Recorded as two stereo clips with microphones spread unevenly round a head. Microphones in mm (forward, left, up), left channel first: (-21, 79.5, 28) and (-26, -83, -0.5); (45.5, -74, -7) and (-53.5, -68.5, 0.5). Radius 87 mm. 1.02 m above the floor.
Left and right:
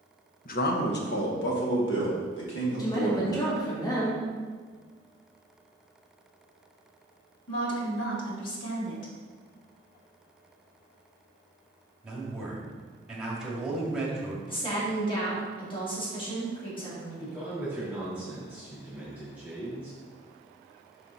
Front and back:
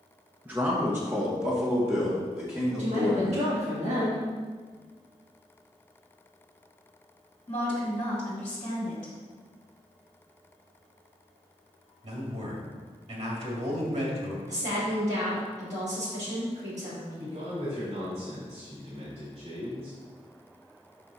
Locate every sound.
0.5 s a man speaking: 100° left, 0.7 m
2.8 s a woman speaking: 160° left, 1.7 m
7.5 s a woman speaking: 60° left, 2.0 m
12.0 s a man speaking: 175° right, 2.5 m
14.5 s a woman speaking: 150° left, 3 m
17.2 s a man speaking: 175° right, 2.5 m